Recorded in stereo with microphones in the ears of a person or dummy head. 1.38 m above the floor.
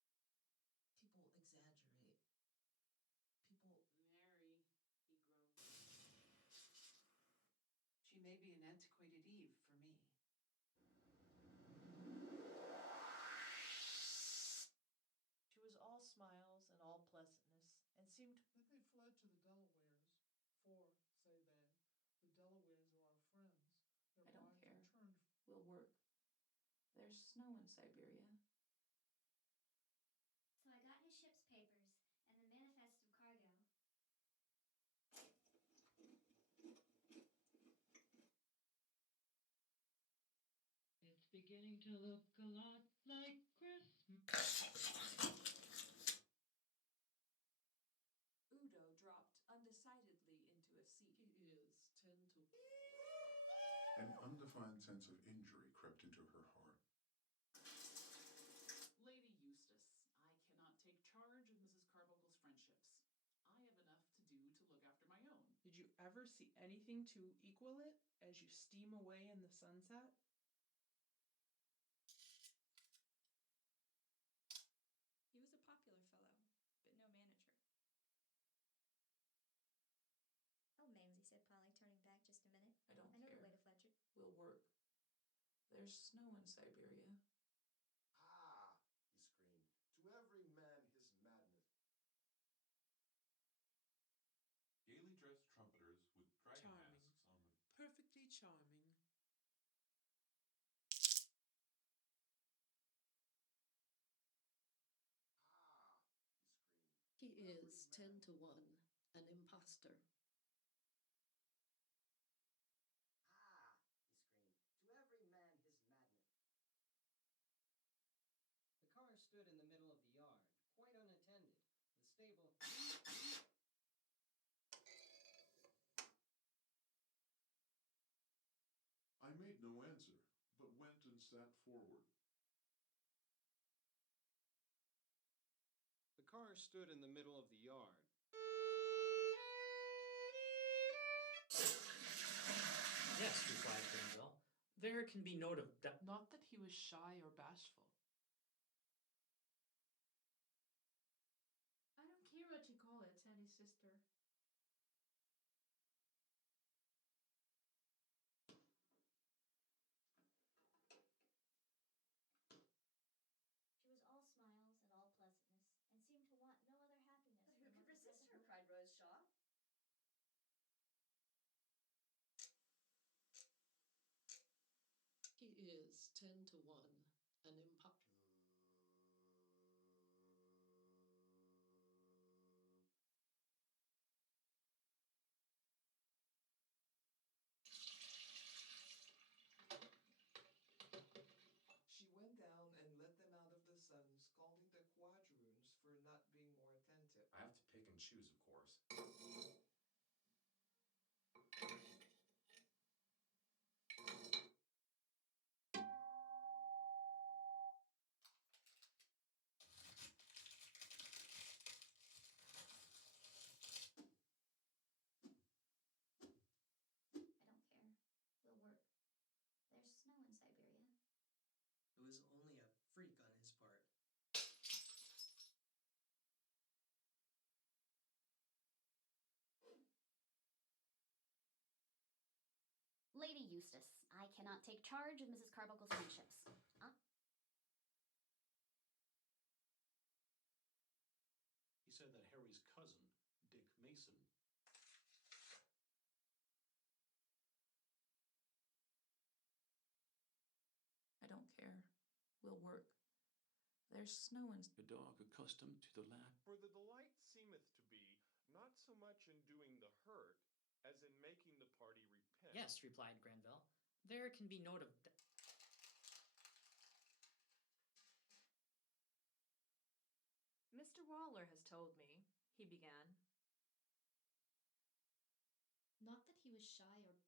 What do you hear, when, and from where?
1.0 s a woman speaking: 70° left (ahead or behind), 3.5 m
3.9 s a woman speaking: 50° left (ahead or behind), 4 m
5.6 s a gunshot: 30° left (ahead or behind), 2.5 m
8.0 s a woman speaking: 50° left (ahead or behind), 2 m
10.8 s a whoosh: 55° left (ahead or behind), 3.5 m
15.5 s a woman speaking: 5° right (ahead or behind), 0.8 m
18.5 s a woman speaking: 50° left (ahead or behind), 2.5 m
24.2 s a woman speaking: 15° left (ahead or behind), 1.6 m
30.6 s a woman speaking: 70° left (ahead or behind), 2.0 m
35.1 s chewing: 40° left (ahead or behind), 3.5 m
41.0 s singing: 55° left (ahead or behind), 1.1 m
44.3 s chewing: 80° left, 0.7 m
48.5 s a woman speaking: 85° left, 2.5 m
51.1 s a woman speaking: 50° left (ahead or behind), 4 m
52.5 s a shout: 80° left, 2.0 m
54.0 s a man speaking: 60° left (ahead or behind), 1.6 m
57.5 s dripping: 60° left (ahead or behind), 4 m
59.0 s a woman speaking: 60° left (ahead or behind), 3.5 m
65.6 s a woman speaking: 10° left (ahead or behind), 0.7 m
72.1 s a camera shutter: 25° right (ahead or behind), 1.2 m
75.3 s a woman speaking: 70° left (ahead or behind), 0.9 m
80.8 s a woman speaking: 65° left (ahead or behind), 1.0 m
82.9 s a woman speaking: 75° left (ahead or behind), 1.8 m
88.1 s a man speaking: 75° left (ahead or behind), 2.5 m
94.9 s a man speaking: 70° left (ahead or behind), 2.5 m
96.5 s a woman speaking: 55° left (ahead or behind), 0.6 m
100.9 s crumpling: 55° right (ahead or behind), 0.7 m
105.4 s a man speaking: 50° left (ahead or behind), 3.5 m
107.2 s a woman speaking: 55° left (ahead or behind), 0.5 m
113.2 s a man speaking: 70° left (ahead or behind), 3 m
118.8 s a man speaking: 35° left (ahead or behind), 3 m
122.6 s a drill: 65° left (ahead or behind), 3 m
124.7 s a clunk: 70° right (ahead or behind), 0.5 m
129.2 s a man speaking: 80° left, 1.0 m
136.2 s a man speaking: 5° right (ahead or behind), 0.5 m
138.3 s a violin: 15° right (ahead or behind), 1.2 m
141.5 s a toilet flushing: 80° right, 0.7 m
143.2 s a man speaking: 50° left (ahead or behind), 0.9 m
146.0 s a woman speaking: 10° right (ahead or behind), 0.8 m
152.0 s a woman speaking: 80° left, 1.6 m
158.5 s a rattle: 50° left (ahead or behind), 1.0 m
163.8 s a woman speaking: 55° left (ahead or behind), 3 m
167.5 s a woman speaking: 65° left (ahead or behind), 2.5 m
172.4 s ticking: 75° left (ahead or behind), 0.7 m
175.4 s a woman speaking: 30° right (ahead or behind), 1.0 m
178.0 s singing: 80° left, 2 m
187.7 s a running tap: 35° right (ahead or behind), 1.3 m
191.9 s a woman speaking: 60° left (ahead or behind), 3 m
197.3 s a man speaking: 75° left (ahead or behind), 2.5 m
198.9 s dishes clattering: 40° right (ahead or behind), 1.4 m
205.7 s a guitar: 40° right (ahead or behind), 1.2 m
208.2 s crushing: 30° left (ahead or behind), 2.5 m
209.6 s a crack: 45° left (ahead or behind), 1.8 m
214.0 s a whoosh: 80° left, 0.9 m
217.4 s a woman speaking: 90° left, 2.5 m
222.0 s a man speaking: 75° left (ahead or behind), 1.6 m
224.3 s breaking glass: 10° left (ahead or behind), 1.1 m
229.6 s a whoosh: 35° left (ahead or behind), 1.4 m
233.1 s a woman speaking: 15° right (ahead or behind), 0.7 m
235.9 s a door slam: 65° left (ahead or behind), 3 m
241.9 s a man speaking: 5° right (ahead or behind), 1.5 m
244.7 s tearing paper: 65° left (ahead or behind), 1.7 m
251.2 s a woman speaking: 75° left (ahead or behind), 0.5 m
254.8 s a man speaking: 60° right (ahead or behind), 0.5 m
256.5 s a man speaking: 25° right (ahead or behind), 0.5 m
262.5 s a man speaking: 50° left (ahead or behind), 0.6 m
265.2 s crushing: 65° left (ahead or behind), 1.2 m
270.7 s a woman speaking: 5° left (ahead or behind), 0.6 m
276.0 s a woman speaking: 40° left (ahead or behind), 0.6 m